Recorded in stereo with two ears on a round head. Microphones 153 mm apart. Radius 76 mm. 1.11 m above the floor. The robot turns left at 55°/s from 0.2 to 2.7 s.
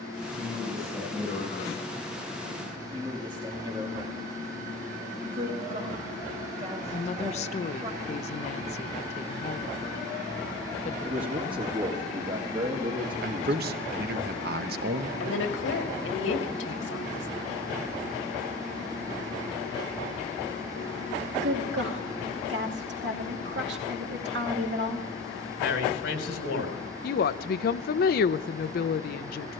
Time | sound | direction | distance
0.3 | a man speaking | 175° right | 8.5 m
2.9 | a man speaking | 30° right (ahead or behind) | 2.5 m
5.2 | a woman speaking | 40° right (ahead or behind) | 2.5 m
6.9 | a woman speaking | 40° left (ahead or behind) | 0.8 m
11.0 | a man speaking | 55° right (ahead or behind) | 2 m
13.2 | a man speaking | 60° right (ahead or behind) | 0.9 m
15.2 | a woman speaking | 80° left | 2 m
21.3 | a woman speaking | 75° right (ahead or behind) | 2.5 m
25.6 | a man speaking | 70° left (ahead or behind) | 4 m
27.0 | a woman speaking | 55° left (ahead or behind) | 0.6 m